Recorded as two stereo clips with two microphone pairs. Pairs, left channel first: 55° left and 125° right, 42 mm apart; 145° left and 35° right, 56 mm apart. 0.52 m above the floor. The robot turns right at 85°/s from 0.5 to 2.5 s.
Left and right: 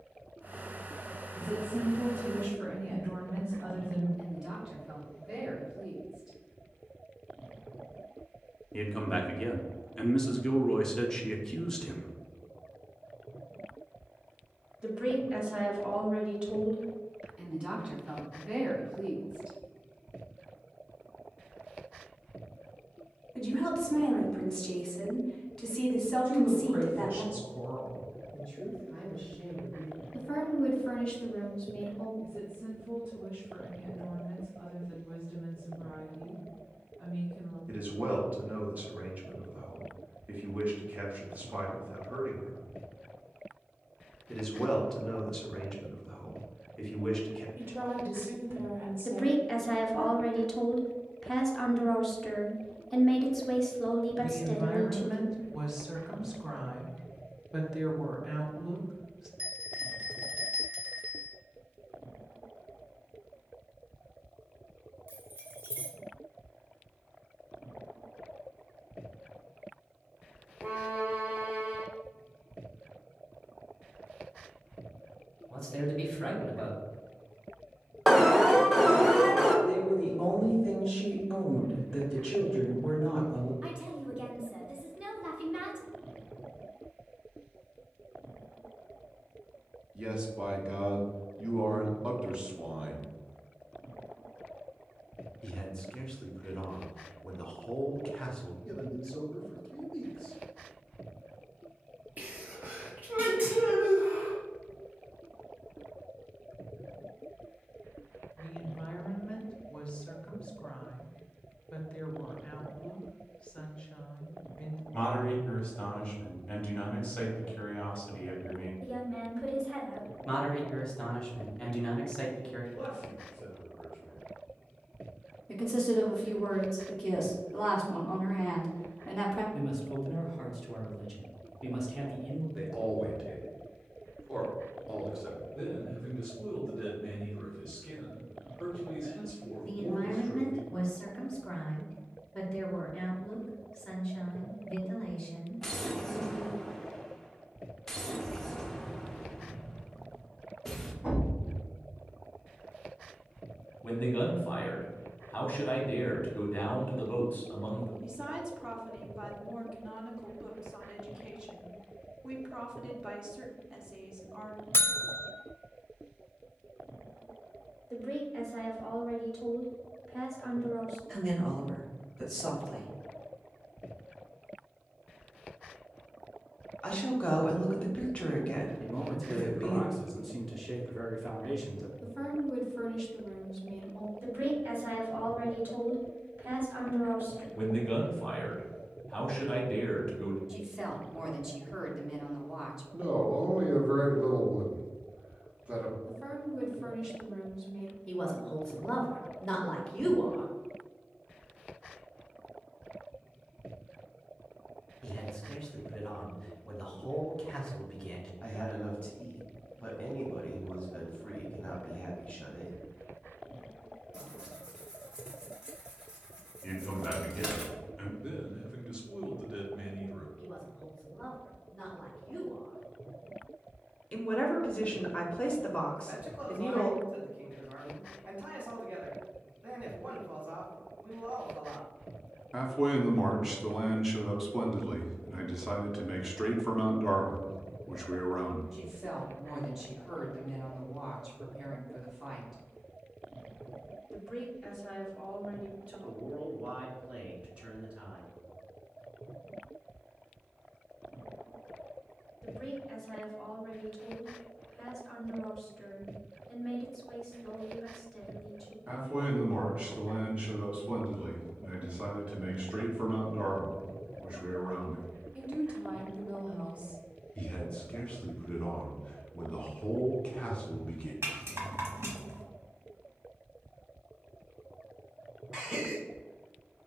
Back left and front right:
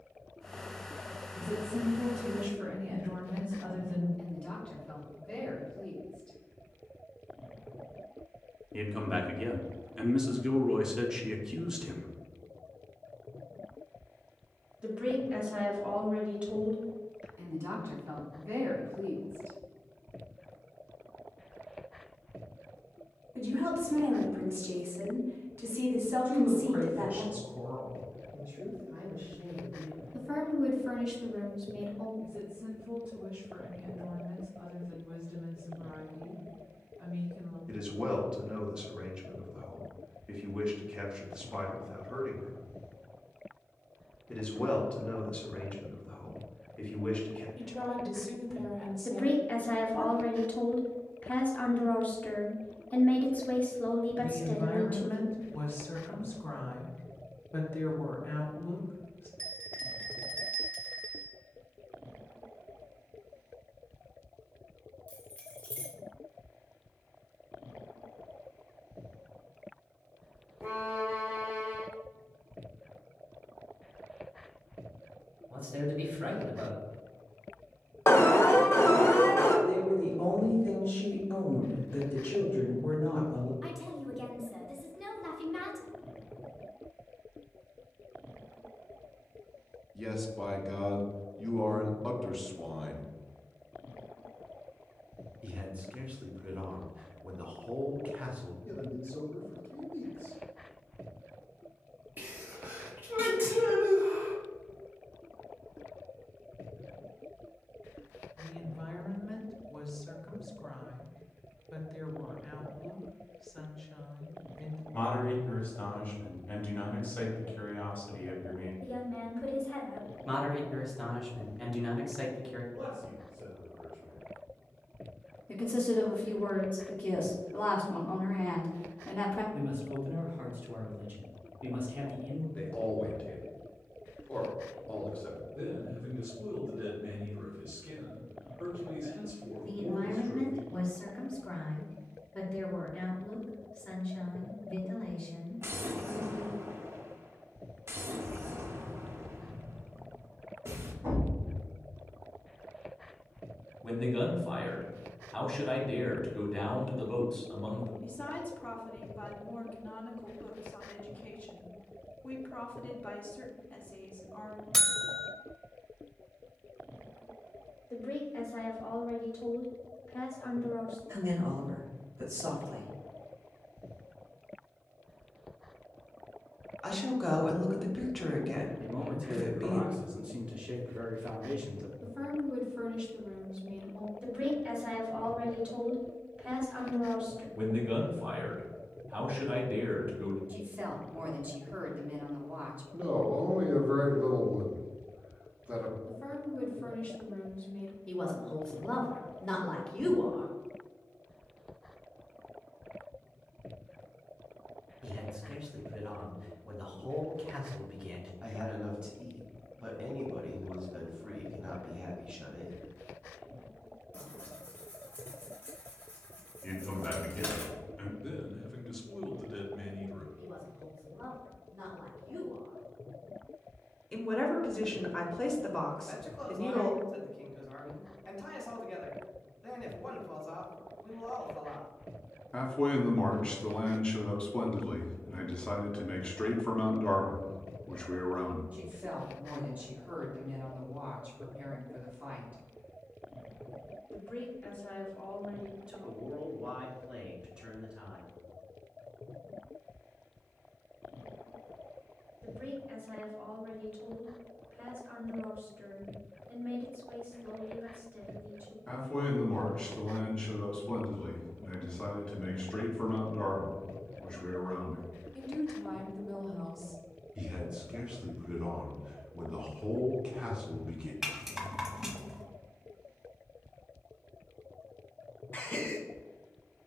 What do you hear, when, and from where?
1.4 s a woman speaking: 165° right, 1.5 m; by 4.1 s 70° right, 1.5 m
4.2 s a woman speaking: straight behind, 1.1 m
8.7 s a man speaking: 20° left, 0.7 m
14.8 s a woman speaking: 80° right, 1.1 m
17.4 s a woman speaking: 60° right, 2.0 m
23.4 s a woman speaking: 20° right, 1.4 m
26.2 s a woman speaking: 80° right, 1.9 m
28.3 s a man speaking: 30° right, 1.7 m
30.1 s a woman speaking: 40° left, 1.3 m
32.2 s a woman speaking: 70° right, 1.6 m
37.7 s a man speaking: 100° right, 1.0 m
44.3 s a man speaking: 115° left, 0.8 m
47.6 s a woman speaking: 130° right, 1.2 m
49.0 s a woman speaking: 125° left, 0.7 m
54.2 s a woman speaking: 160° left, 0.9 m
59.4 s a bell: 165° right, 0.8 m
65.1 s keys jangling: 155° right, 0.9 m
70.6 s a violin: 75° right, 1.6 m
75.5 s a man speaking: 20° right, 1.6 m
78.1 s an alarm: 150° left, 0.6 m
79.7 s a woman speaking: 140° left, 1.5 m
83.6 s a woman speaking: 120° right, 0.9 m
90.0 s a man speaking: 125° right, 0.6 m
95.4 s a man speaking: 5° left, 0.7 m
98.7 s a man speaking: 140° left, 1.4 m
102.2 s a sneeze: 80° right, 2.0 m
108.3 s a woman speaking: 60° left, 0.7 m
114.9 s a man speaking: 115° left, 1.1 m
118.8 s a woman speaking: 140° left, 1.3 m
120.2 s a man speaking: 45° left, 1.0 m
122.7 s a man speaking: 40° right, 1.6 m
125.5 s a woman speaking: 125° left, 0.7 m
129.5 s a man speaking: 40° right, 1.1 m
132.6 s a man speaking: 165° left, 0.9 m
135.5 s a man speaking: 25° right, 1.3 m
139.6 s a woman speaking: 105° left, 0.8 m
145.6 s an explosion: 20° right, 0.5 m
151.0 s a thud: 70° right, 1.4 m
153.8 s a man speaking: 70° left, 0.9 m
158.0 s a woman speaking: 175° left, 0.7 m
164.7 s a buzzer: 60° left, 0.5 m
167.9 s a woman speaking: 140° left, 1.3 m
171.1 s a woman speaking: 35° right, 1.9 m
176.8 s a woman speaking: 60° left, 0.8 m
178.8 s a man speaking: 25° right, 0.7 m
182.0 s a woman speaking: 15° right, 0.9 m
184.2 s a woman speaking: 100° right, 1.6 m
187.6 s a man speaking: 5° right, 1.2 m
190.5 s a woman speaking: 50° right, 0.9 m
192.9 s a man speaking: 80° right, 0.8 m
196.1 s a woman speaking: 155° left, 1.2 m
198.1 s a woman speaking: 100° left, 0.8 m
205.0 s a man speaking: 15° left, 0.9 m
208.4 s a man speaking: 25° left, 0.9 m
214.1 s tearing paper: 165° left, 1.2 m
216.6 s a man speaking: 130° left, 1.1 m
218.2 s a man speaking: 145° right, 0.7 m
220.4 s a woman speaking: 20° right, 1.8 m
224.1 s a woman speaking: 70° left, 0.7 m
226.1 s a man speaking: 140° right, 1.0 m
232.5 s a man speaking: 155° left, 0.6 m
238.7 s a woman speaking: 50° right, 0.9 m
244.1 s a woman speaking: 150° left, 0.9 m
245.8 s a man speaking: 95° right, 1.5 m
252.4 s a woman speaking: 30° right, 1.5 m
258.9 s a man speaking: 160° right, 1.0 m
265.4 s a woman speaking: 125° right, 0.8 m
267.4 s a man speaking: 25° left, 1.1 m
271.2 s a rattle: 115° right, 0.8 m
275.5 s a gasp: 165° left, 1.5 m